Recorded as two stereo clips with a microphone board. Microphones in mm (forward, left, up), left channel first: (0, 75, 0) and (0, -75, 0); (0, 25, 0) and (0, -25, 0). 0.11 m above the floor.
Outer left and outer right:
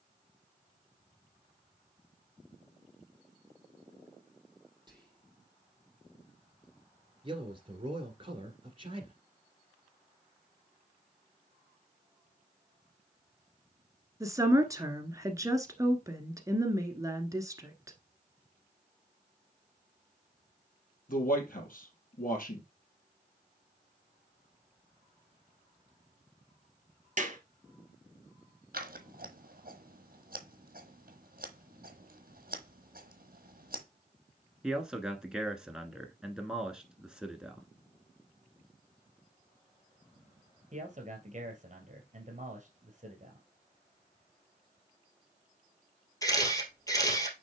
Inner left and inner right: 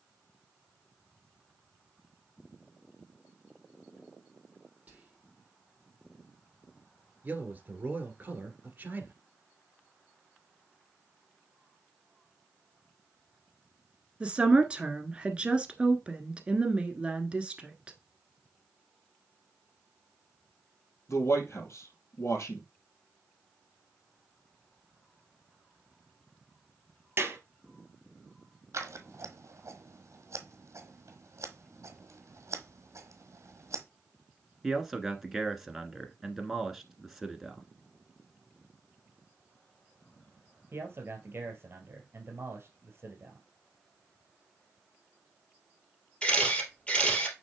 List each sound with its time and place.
4.9 s whispering: 30° right (ahead or behind), 3 m
7.2 s a man speaking: 35° right (ahead or behind), 1.8 m
14.2 s a woman speaking: 20° right (ahead or behind), 1.2 m
21.1 s a man speaking: 65° left (ahead or behind), 2.5 m
27.2 s a clap: 50° right (ahead or behind), 2 m
28.7 s scissors: 75° right (ahead or behind), 1.2 m
34.6 s a man speaking: 5° right (ahead or behind), 1.1 m
40.7 s a man speaking: 50° right (ahead or behind), 1.9 m
46.2 s a camera shutter: 20° left (ahead or behind), 2.5 m